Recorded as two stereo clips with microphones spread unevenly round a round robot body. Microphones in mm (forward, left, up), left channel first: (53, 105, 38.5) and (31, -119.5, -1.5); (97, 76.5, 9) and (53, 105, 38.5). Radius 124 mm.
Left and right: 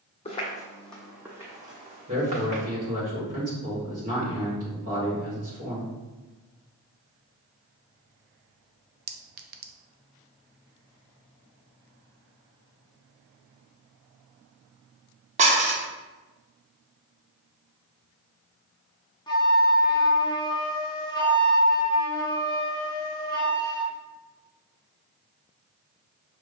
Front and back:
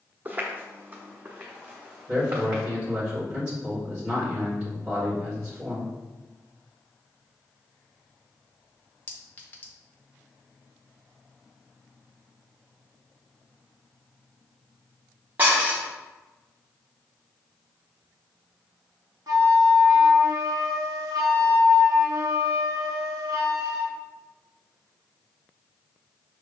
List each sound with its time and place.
0.2 s footsteps: 140° left, 0.9 m; by 2.6 s 160° right, 1.5 m
2.1 s a man speaking: 130° right, 1.7 m
9.1 s a clink: 60° right, 0.5 m
15.4 s dishes clattering: 125° right, 0.7 m
19.3 s a flute: 160° left, 0.6 m